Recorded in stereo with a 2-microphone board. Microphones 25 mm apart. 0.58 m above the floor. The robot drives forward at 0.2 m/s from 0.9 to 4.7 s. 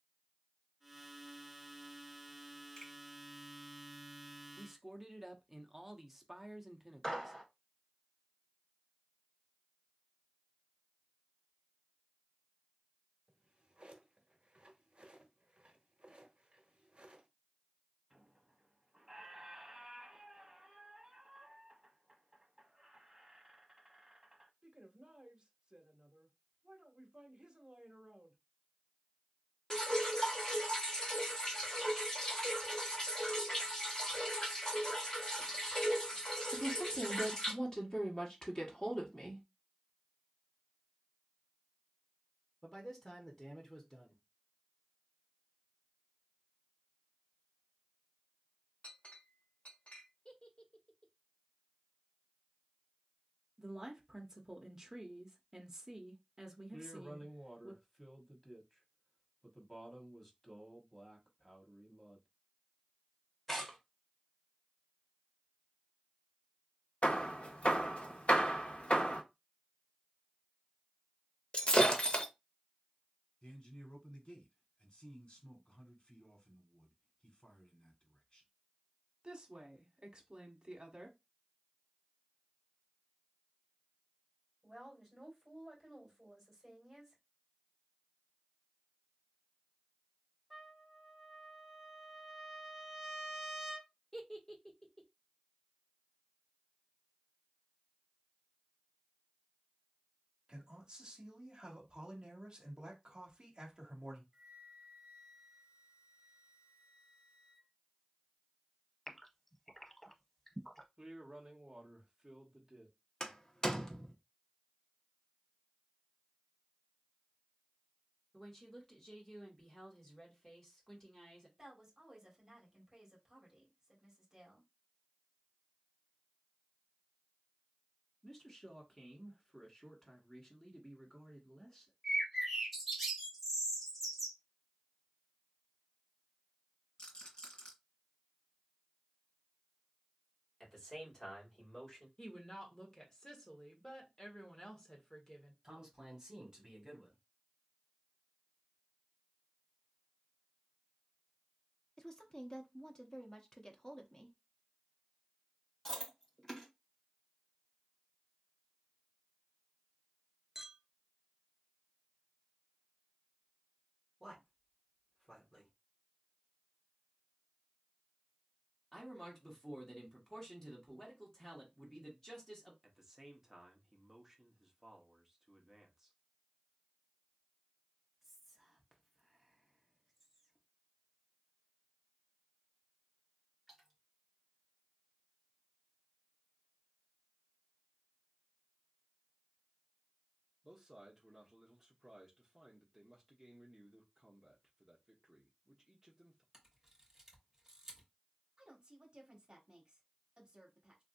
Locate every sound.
2.8 s a finger snap: 30° left (ahead or behind), 1.7 m
4.6 s a man speaking: 10° right (ahead or behind), 0.6 m
7.0 s a gunshot: 20° left (ahead or behind), 1.5 m
13.3 s a drawer: 55° right (ahead or behind), 0.9 m
18.1 s a squeak: 15° right (ahead or behind), 1.0 m
24.6 s a woman speaking: 45° right (ahead or behind), 1.1 m
29.7 s dripping: 25° left (ahead or behind), 1.4 m
36.5 s a woman speaking: 30° left (ahead or behind), 1.2 m
42.6 s a man speaking: 20° left (ahead or behind), 1.0 m
48.8 s a clink: 65° left (ahead or behind), 1.0 m
50.2 s a giggle: 45° left (ahead or behind), 0.8 m
53.6 s a woman speaking: 25° right (ahead or behind), 0.7 m
56.7 s a man speaking: 10° left (ahead or behind), 1.1 m
63.5 s tearing paper: 10° left (ahead or behind), 1.1 m
67.0 s hammering: 60° left (ahead or behind), 0.7 m
71.5 s breaking glass: 50° left (ahead or behind), 0.6 m
73.4 s a man speaking: 45° left (ahead or behind), 1.5 m
79.2 s a woman speaking: 40° right (ahead or behind), 1.1 m
84.6 s a woman speaking: 5° right (ahead or behind), 2.5 m
90.5 s a trumpet: 5° right (ahead or behind), 2 m
94.1 s a giggle: 15° left (ahead or behind), 1.2 m
100.5 s a man speaking: 40° right (ahead or behind), 1.3 m
104.3 s a flute: 10° right (ahead or behind), 1.9 m
109.1 s a gasp: 15° left (ahead or behind), 0.7 m
111.0 s a man speaking: 20° right (ahead or behind), 1.2 m
113.2 s a door slam: 25° left (ahead or behind), 0.7 m
118.3 s a woman speaking: 15° left (ahead or behind), 1.6 m
121.6 s a woman speaking: 20° right (ahead or behind), 1.9 m
128.2 s a man speaking: 15° left (ahead or behind), 1.4 m
132.0 s a bird: centre (ahead or behind), 1.6 m
137.0 s a rattle: 40° left (ahead or behind), 2 m
140.6 s a man speaking: 20° left (ahead or behind), 2 m
142.2 s a woman speaking: 25° left (ahead or behind), 1.4 m
145.6 s a man speaking: 30° right (ahead or behind), 1.7 m
152.0 s a woman speaking: 25° left (ahead or behind), 0.6 m
155.8 s chewing: 15° left (ahead or behind), 1.7 m
160.6 s a clink: 15° right (ahead or behind), 0.6 m
164.2 s a man speaking: 30° left (ahead or behind), 1.7 m
168.9 s a man speaking: 20° left (ahead or behind), 1.3 m
172.8 s a man speaking: 15° right (ahead or behind), 0.9 m
178.2 s whispering: centre (ahead or behind), 0.9 m
183.7 s a splash: 5° left (ahead or behind), 1.5 m
190.6 s a man speaking: 5° right (ahead or behind), 0.9 m
196.5 s a camera shutter: 15° right (ahead or behind), 2.5 m
198.6 s a woman speaking: 40° right (ahead or behind), 1.3 m